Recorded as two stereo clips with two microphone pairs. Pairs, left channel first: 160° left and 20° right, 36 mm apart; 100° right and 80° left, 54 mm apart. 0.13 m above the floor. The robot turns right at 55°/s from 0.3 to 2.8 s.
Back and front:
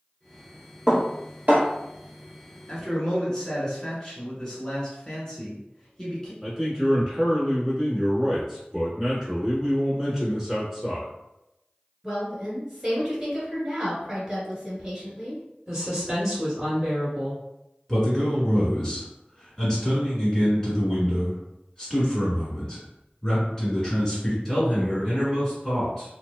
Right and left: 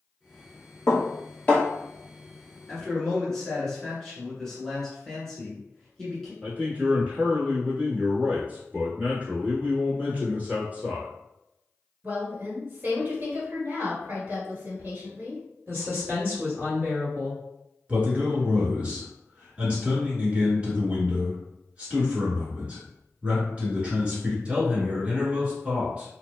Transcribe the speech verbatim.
After a moment's satisfaction with this last fancy, he became. I think you're entirely within your rights, but naturally we won't mention this outside. But the girl rose, and turning again to the window, stood for a moment, wrapped in the transfigured. Tell him your innermost thought.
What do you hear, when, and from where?
0.9 s dishes clattering: 80° right, 1.2 m; by 1.6 s 35° right, 1.2 m
2.7 s a man speaking: 170° right, 1.1 m; by 6.3 s 165° right, 1.1 m
6.4 s a man speaking: 55° left, 1.2 m
12.0 s a woman speaking: 55° left, 1.5 m
15.7 s a woman speaking: 60° left, 1.4 m
17.9 s a man speaking: 115° left, 1.3 m
24.4 s a man speaking: 115° left, 1.4 m